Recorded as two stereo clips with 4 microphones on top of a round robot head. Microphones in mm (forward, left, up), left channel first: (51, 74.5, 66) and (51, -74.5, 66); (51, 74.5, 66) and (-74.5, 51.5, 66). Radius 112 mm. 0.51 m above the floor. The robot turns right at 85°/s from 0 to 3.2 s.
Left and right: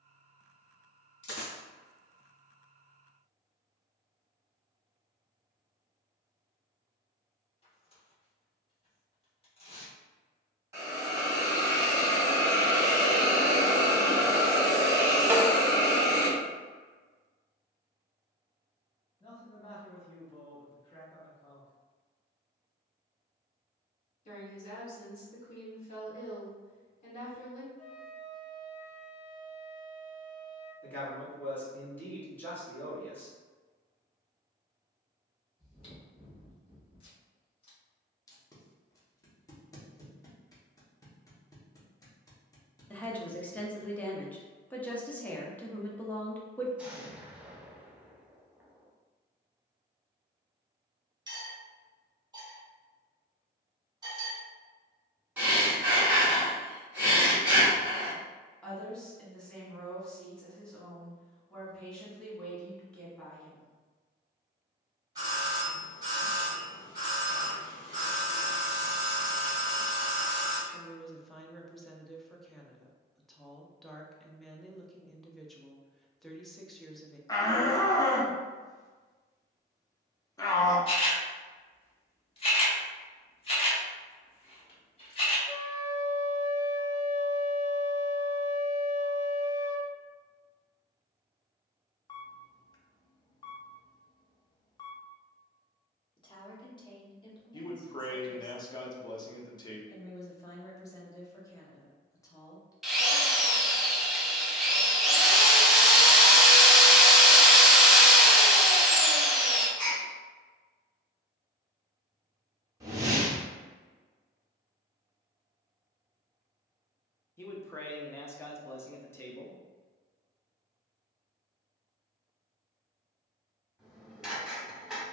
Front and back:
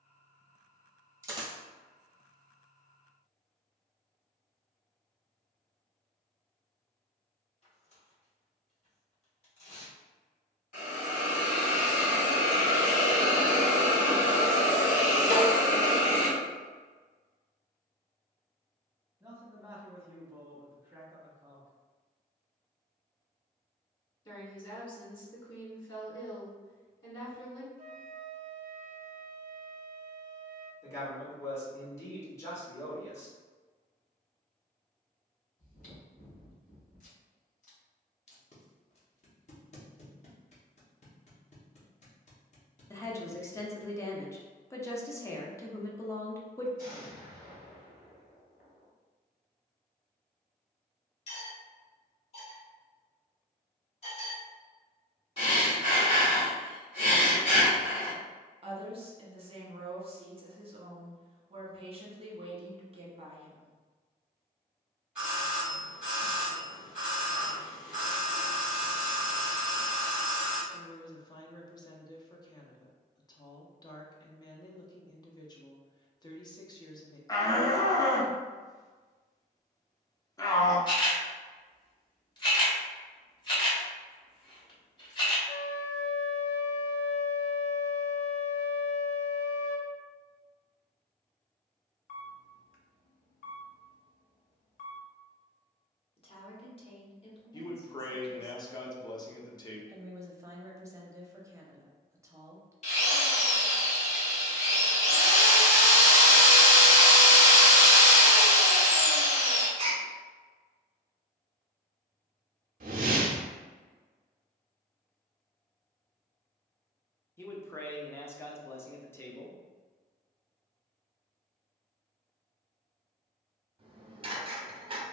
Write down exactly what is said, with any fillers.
Nothing the matter with you both. Crank up and come. During his absence, the queen fell ill, and after li- The government was indeed justly odious. The hedge was extensively damaged, but Justice Hare, to whom it belonged, would... Others, in the same row of seats as his own, were impatiently waiting to get by him. Here was a fine representative for Canada, a tall, dark, and manly-looking individual, thirty-six years of age. The tower contained implements. He would pray and ask God's blessing at the table. Henry was a fine representative for Canada, a tall... He would pray and ask God's blessing at the table.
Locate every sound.
1.2 s a dropped coin: 120° left, 1.1 m; by 1.6 s 155° left, 1.1 m
7.6 s tearing paper: 40° left, 1.5 m
10.7 s a hiss: 15° right, 1.6 m
15.3 s a snare drum: 10° right, 0.6 m
19.2 s a man speaking: 130° left, 1.0 m
24.2 s a woman speaking: 60° left, 1.8 m
27.8 s a flute: 170° left, 0.6 m
30.8 s a man speaking: 30° left, 1.3 m
35.6 s chewing: 35° left, 1.6 m
38.3 s tape being pulled: 25° left, 1.0 m
42.9 s a woman speaking: 25° left, 0.7 m
46.8 s an explosion: 10° right, 0.6 m
51.3 s cutlery clinking: 30° right, 1.1 m
55.4 s breathing: 15° right, 1.9 m
58.6 s a woman speaking: 175° left, 1.0 m
65.2 s a doorbell: 95° right, 1.5 m
70.7 s a woman speaking: straight ahead, 0.7 m
77.3 s a shout: 45° left, 0.7 m
80.9 s a camera shutter: 50° left, 1.3 m
85.5 s a flute: 20° right, 1.4 m
92.1 s a camera shutter: 25° left, 0.5 m
96.2 s a woman speaking: 40° left, 1.2 m
97.5 s a man speaking: 45° left, 0.7 m
99.9 s a woman speaking: 140° left, 0.8 m
102.8 s a drill: straight ahead, 0.9 m
109.8 s a gasp: 170° left, 1.0 m
112.8 s a whoosh: 160° right, 0.5 m
117.4 s a man speaking: 45° left, 0.7 m
123.8 s dishes clattering: 175° right, 0.7 m